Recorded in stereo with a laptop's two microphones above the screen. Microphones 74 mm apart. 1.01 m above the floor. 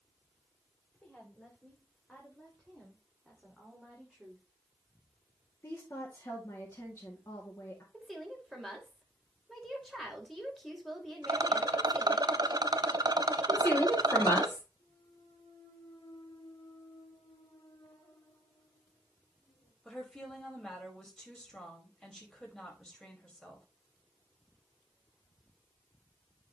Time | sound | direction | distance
0.9 | a woman speaking | 10° left (ahead or behind) | 5.5 m
5.6 | a woman speaking | 45° left (ahead or behind) | 2 m
7.9 | a woman speaking | centre (ahead or behind) | 4.5 m
11.2 | a rattle | 60° right (ahead or behind) | 0.6 m
13.5 | a woman speaking | 30° left (ahead or behind) | 5 m
14.8 | a clunk | 55° left (ahead or behind) | 1.7 m
19.9 | a woman speaking | 10° left (ahead or behind) | 4.5 m